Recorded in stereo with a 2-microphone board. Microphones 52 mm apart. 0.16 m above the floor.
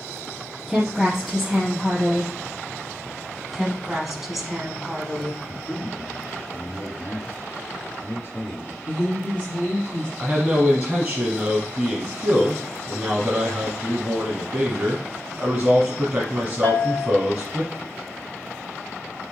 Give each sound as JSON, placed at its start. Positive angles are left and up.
{"t": 0.7, "sound": "a woman speaking", "side_deg": -5, "distance_m": 2.0}
{"t": 3.5, "sound": "a woman speaking", "side_deg": -5, "distance_m": 1.0}
{"t": 5.5, "sound": "a man speaking", "side_deg": 40, "distance_m": 1.8}
{"t": 8.9, "sound": "a woman speaking", "side_deg": 25, "distance_m": 1.2}
{"t": 10.2, "sound": "a man speaking", "side_deg": -20, "distance_m": 1.6}
{"t": 16.6, "sound": "a bell", "side_deg": 15, "distance_m": 1.9}